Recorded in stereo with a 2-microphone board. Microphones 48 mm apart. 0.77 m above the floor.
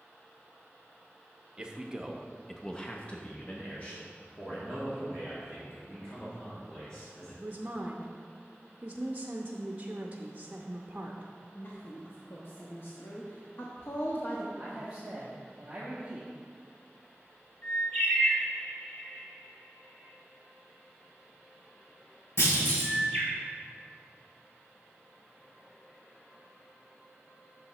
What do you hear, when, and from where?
1.6 s a man speaking: 15° right (ahead or behind), 0.8 m; by 7.3 s 35° left (ahead or behind), 3 m
7.4 s a woman speaking: 25° right (ahead or behind), 0.6 m
11.6 s a woman speaking: 50° left (ahead or behind), 0.8 m
14.6 s a man speaking: 10° right (ahead or behind), 1.4 m
17.6 s a bird: 45° left (ahead or behind), 2.5 m
22.4 s a clunk: 60° left (ahead or behind), 3 m